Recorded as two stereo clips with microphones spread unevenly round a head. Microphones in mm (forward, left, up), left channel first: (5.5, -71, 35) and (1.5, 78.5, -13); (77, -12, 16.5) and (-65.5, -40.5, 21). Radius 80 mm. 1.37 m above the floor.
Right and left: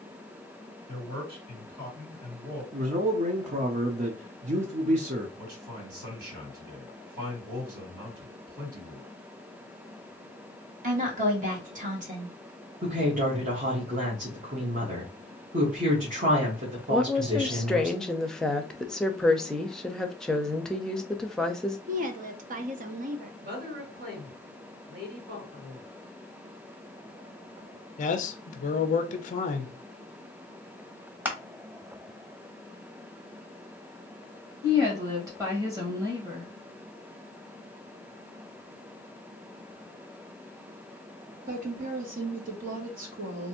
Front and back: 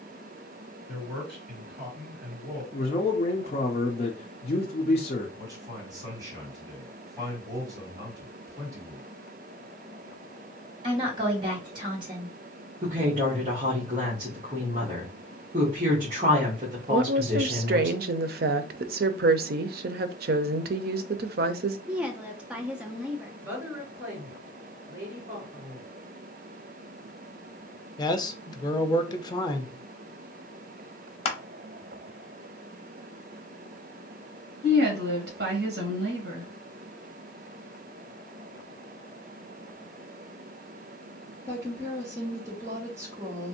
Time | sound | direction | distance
0.9 | a man speaking | 120° left | 2.5 m
2.7 | a man speaking | 60° left | 0.5 m
5.4 | a man speaking | 120° left | 3 m
10.8 | a woman speaking | 125° left | 1.8 m
12.8 | a woman speaking | 135° left | 1.3 m
16.9 | a woman speaking | 165° right | 0.5 m
21.9 | a woman speaking | 110° left | 0.7 m
23.4 | a woman speaking | 120° left | 2.5 m
28.0 | a man speaking | 40° right | 0.6 m
31.2 | crushing | 5° right | 0.8 m
34.6 | a woman speaking | 165° left | 1.3 m
41.5 | a woman speaking | 120° left | 1.5 m